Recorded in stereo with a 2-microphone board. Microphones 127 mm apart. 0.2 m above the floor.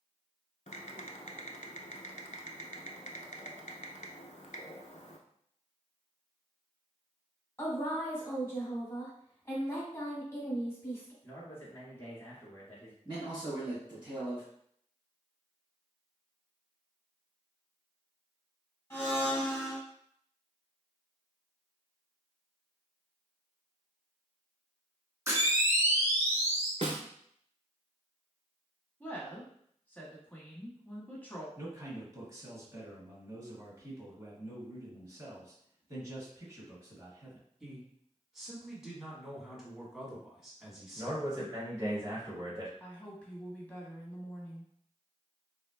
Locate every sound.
0.7 s typing on a keyboard: 75° left (ahead or behind), 0.5 m
7.6 s a woman speaking: 20° left (ahead or behind), 1.5 m
11.2 s a man speaking: 20° left (ahead or behind), 1.2 m
13.1 s a man speaking: 40° right (ahead or behind), 1.9 m
18.9 s a blender: 20° left (ahead or behind), 1.4 m
25.3 s a camera shutter: 20° right (ahead or behind), 1.9 m
26.8 s a snare drum: 60° right (ahead or behind), 0.5 m
29.0 s a woman speaking: 15° left (ahead or behind), 1.2 m
31.6 s a man speaking: 25° right (ahead or behind), 2.0 m
37.6 s a man speaking: 5° right (ahead or behind), 1.5 m
41.0 s a man speaking: 40° right (ahead or behind), 2.0 m
42.8 s a woman speaking: 10° left (ahead or behind), 1.0 m